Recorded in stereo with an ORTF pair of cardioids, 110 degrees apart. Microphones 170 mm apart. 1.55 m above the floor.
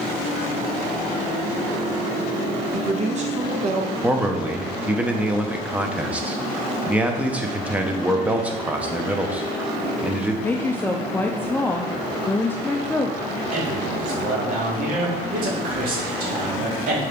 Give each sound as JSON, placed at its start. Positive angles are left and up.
{"t": 2.7, "sound": "a woman speaking", "azimuth_deg": -45, "distance_m": 1.4}
{"t": 4.0, "sound": "a man speaking", "azimuth_deg": -10, "distance_m": 1.0}
{"t": 10.4, "sound": "a woman speaking", "azimuth_deg": 10, "distance_m": 0.5}
{"t": 13.5, "sound": "a man speaking", "azimuth_deg": -55, "distance_m": 3.0}